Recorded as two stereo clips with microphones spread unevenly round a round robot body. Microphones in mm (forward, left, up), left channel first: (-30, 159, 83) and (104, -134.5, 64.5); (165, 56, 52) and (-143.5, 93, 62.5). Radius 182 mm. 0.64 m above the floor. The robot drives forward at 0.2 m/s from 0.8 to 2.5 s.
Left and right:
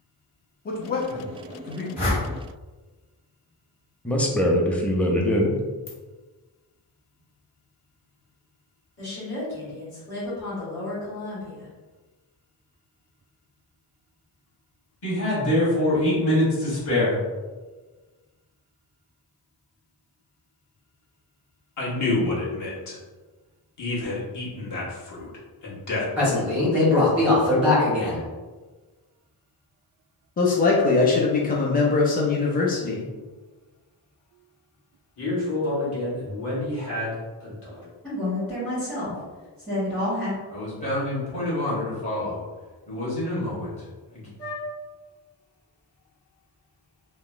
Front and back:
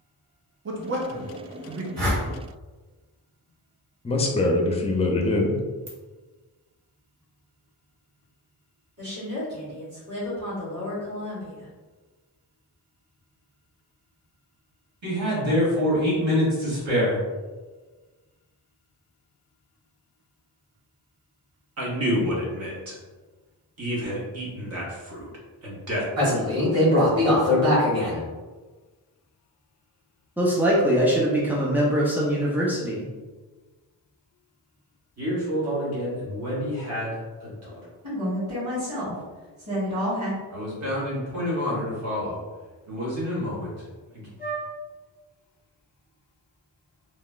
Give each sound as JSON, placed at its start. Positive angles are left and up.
{"t": 0.7, "sound": "a man speaking", "azimuth_deg": 160, "distance_m": 0.6}
{"t": 2.0, "sound": "a whoosh", "azimuth_deg": -175, "distance_m": 1.8}
{"t": 4.0, "sound": "a man speaking", "azimuth_deg": 25, "distance_m": 0.5}
{"t": 5.9, "sound": "a ringtone", "azimuth_deg": 135, "distance_m": 1.0}
{"t": 9.0, "sound": "a woman speaking", "azimuth_deg": 160, "distance_m": 1.8}
{"t": 15.0, "sound": "a man speaking", "azimuth_deg": 160, "distance_m": 1.9}
{"t": 21.8, "sound": "a man speaking", "azimuth_deg": 140, "distance_m": 1.1}
{"t": 26.2, "sound": "a man speaking", "azimuth_deg": -150, "distance_m": 1.6}
{"t": 30.4, "sound": "a man speaking", "azimuth_deg": 95, "distance_m": 0.5}
{"t": 35.2, "sound": "a man speaking", "azimuth_deg": 150, "distance_m": 1.4}
{"t": 38.0, "sound": "a woman speaking", "azimuth_deg": -160, "distance_m": 1.9}
{"t": 40.5, "sound": "a man speaking", "azimuth_deg": 180, "distance_m": 1.4}
{"t": 44.4, "sound": "a flute", "azimuth_deg": 145, "distance_m": 1.6}